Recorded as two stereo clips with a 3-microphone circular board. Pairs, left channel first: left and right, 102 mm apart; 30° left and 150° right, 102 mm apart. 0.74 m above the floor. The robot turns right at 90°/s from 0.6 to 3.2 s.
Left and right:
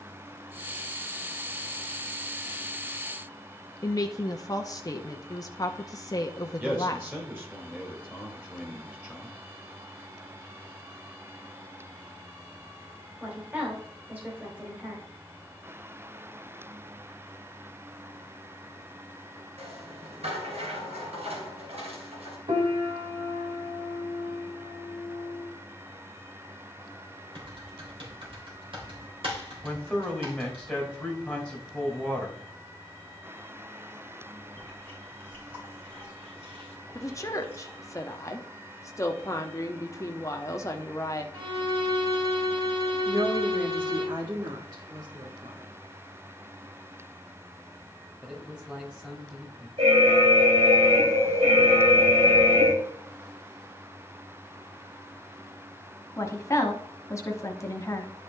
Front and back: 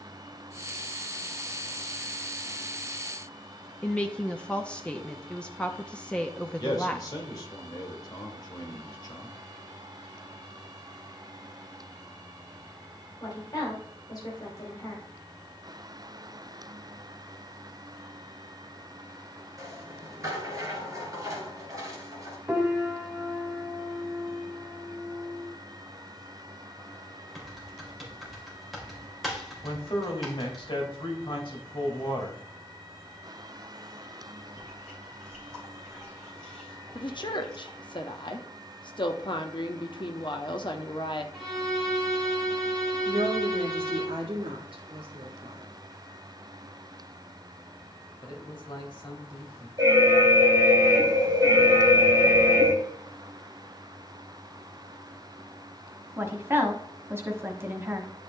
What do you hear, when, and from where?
3.8 s a woman speaking: 100° left, 0.7 m
6.6 s a man speaking: 20° right, 3 m
13.2 s a woman speaking: 15° right, 3 m
19.6 s a rattle: 95° right, 3 m
22.5 s a piano: 80° right, 1.5 m
27.4 s typing on a keyboard: 60° right, 3 m
29.6 s a man speaking: 5° right, 2 m
34.6 s chewing: 55° right, 4 m
37.0 s a woman speaking: 40° left, 1.0 m
41.3 s a violin: 55° right, 3.5 m
43.0 s a woman speaking: 135° right, 2 m
48.2 s a man speaking: 10° right, 2.5 m
49.8 s an alarm: 100° right, 2.5 m
56.2 s a woman speaking: 145° left, 1.4 m